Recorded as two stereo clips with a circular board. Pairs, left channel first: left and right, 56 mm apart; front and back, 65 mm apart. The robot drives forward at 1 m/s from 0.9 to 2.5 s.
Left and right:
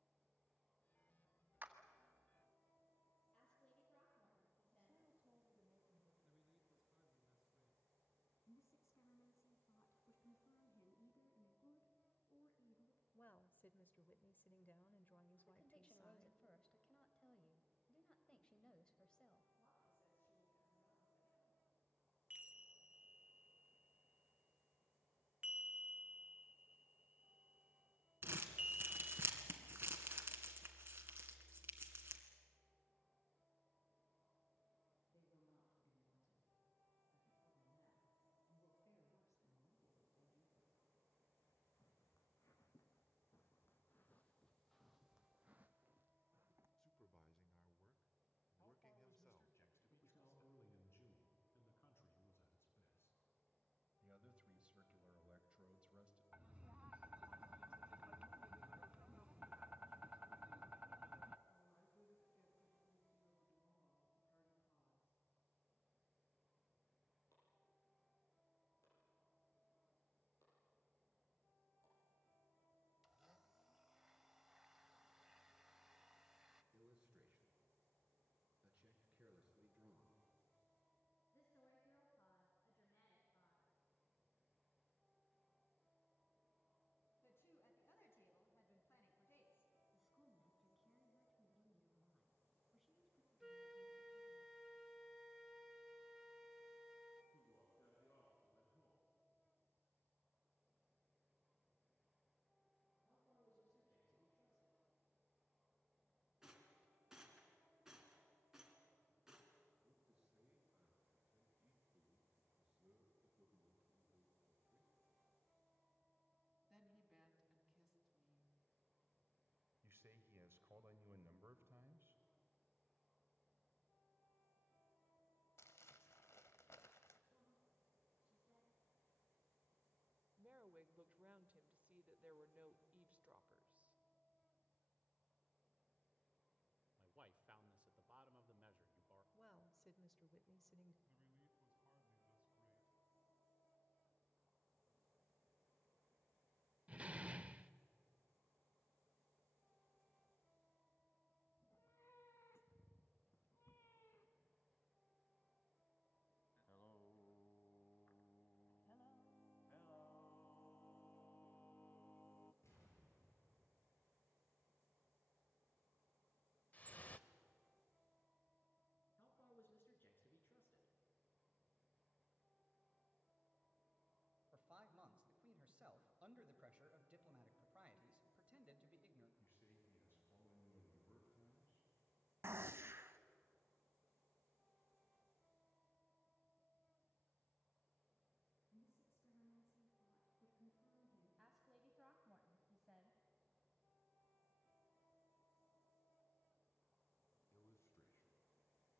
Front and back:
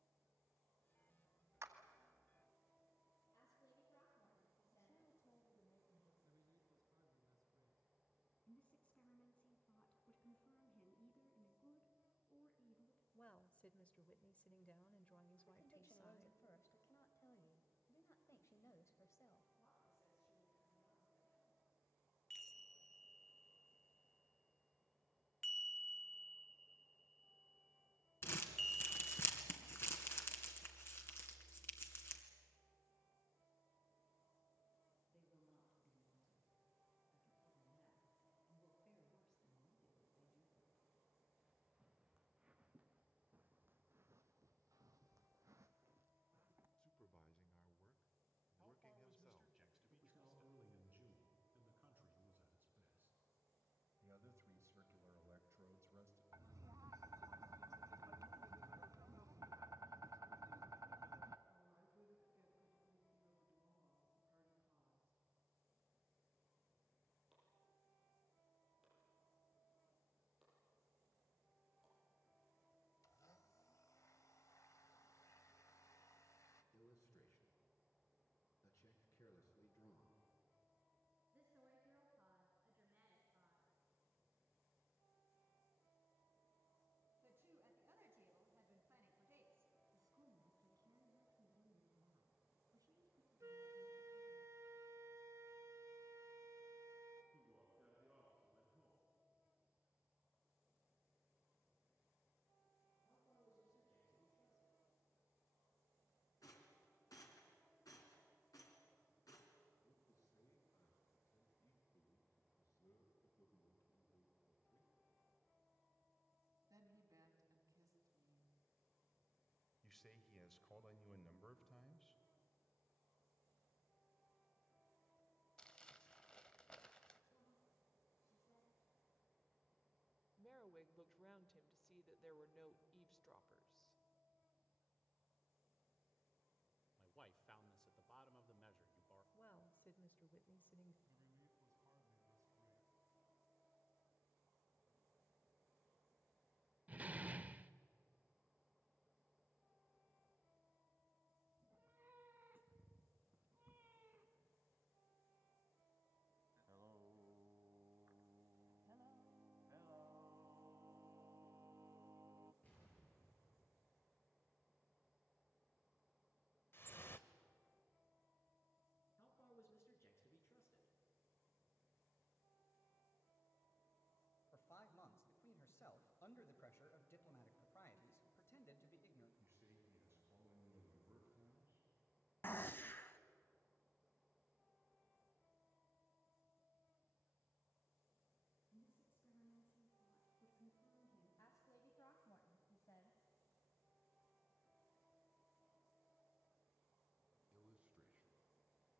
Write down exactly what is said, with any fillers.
Ask Lady Throckmorton, he said. Sarah told me the Mason book I reviewed was hardly less great. This experiment, he thought, would confirm him either in a good or evil. Well, said Mister Whitney, sitting down and drawing his wife to his side. Rose at first, I cannot tell you. I do not think she knows herself. Papa says she will come down for him. They will not be wanted. I can tell them that, and will fare worse than you did four years ago. Supervising our work, working himself. It was now early in June, and the country was at its best. The other three circular electrodes rested. Illustration. A check carelessly drawn. The Story Girl paused, a dramatic pause. The two at the other table had been planning for dates. The schoolmaster carried her to William's line, for she was the He walked out the office and went home. How far was it taking to the castle? Then he bent and kissed me. You say he has called on you a number of times? She said. Merriwig looked round him to see that there were no eavesdroppers. My wife found this at the bottom of the measure you borrowed. Well, said Mister Whitney, sitting. The relief was hardly less great. Was Mister Jex to be trusted? For five months, the Queen herself, under the pressure of diplomatic proprieties, pretended to be ignorant. You say he has called on you a number of times? This experiment, he thought, would confirm him. Ask Lady Throckmorton, he said. Illustration.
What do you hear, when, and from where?
1.6 s a clap: 145° right, 1.8 m; by 1.8 s 150° right, 1.9 m
3.3 s a woman speaking: 25° left, 10 m
4.7 s a woman speaking: 35° right, 2.5 m
6.2 s a man speaking: 175° right, 5 m
8.5 s a woman speaking: 70° left, 3.5 m
13.1 s a woman speaking: 60° left, 1.0 m
15.4 s a woman speaking: 20° left, 2.0 m
19.6 s a woman speaking: 40° left, 8.5 m
22.3 s a chime: 70° right, 0.8 m
28.2 s crumpling: 45° right, 2.5 m
35.1 s a woman speaking: 85° left, 7.5 m
41.4 s footsteps: 100° left, 2.5 m; by 46.7 s 125° right, 1.6 m
46.8 s a man speaking: 30° left, 1.1 m
48.6 s a man speaking: 100° left, 3 m
49.9 s a man speaking: 125° left, 4.5 m
54.0 s a man speaking: 155° right, 2 m
56.3 s tapping: 155° right, 0.9 m
61.5 s a woman speaking: 125° left, 6 m
67.3 s chopping: 100° left, 9 m
73.0 s a blender: 10° right, 1.2 m
76.7 s a man speaking: 20° right, 5 m
81.3 s a woman speaking: 120° left, 4.5 m
87.2 s a woman speaking: 130° left, 5 m
89.9 s a woman speaking: straight behind, 6 m
93.4 s a flute: 175° right, 1.6 m
97.3 s a man speaking: 100° left, 5 m
103.0 s a man speaking: 30° left, 8.5 m
106.4 s a rattle: 10° right, 3.5 m
109.8 s a man speaking: 20° right, 6.5 m
116.7 s a woman speaking: straight behind, 3.5 m
119.8 s a man speaking: 80° right, 1.5 m
125.6 s crumpling: 75° left, 1.1 m
127.3 s a woman speaking: 15° right, 6 m
130.4 s a woman speaking: 80° right, 1.0 m
137.0 s a man speaking: 65° right, 0.9 m
139.3 s a woman speaking: 5° left, 1.1 m
141.1 s a man speaking: 155° right, 3 m
146.9 s a door slam: 135° right, 0.5 m
151.6 s a cat meowing: 125° left, 1.9 m
156.6 s singing: 140° left, 0.7 m
162.6 s an explosion: 65° left, 8.5 m
166.7 s dripping: 40° left, 0.8 m
169.2 s a man speaking: 45° left, 5 m
174.5 s a man speaking: 30° right, 2 m
179.4 s a man speaking: 130° left, 8.5 m
182.4 s a gunshot: 55° right, 0.9 m
188.7 s a woman speaking: 55° left, 5.5 m
191.4 s a woman speaking: 5° right, 2 m
197.5 s a man speaking: 110° left, 3.5 m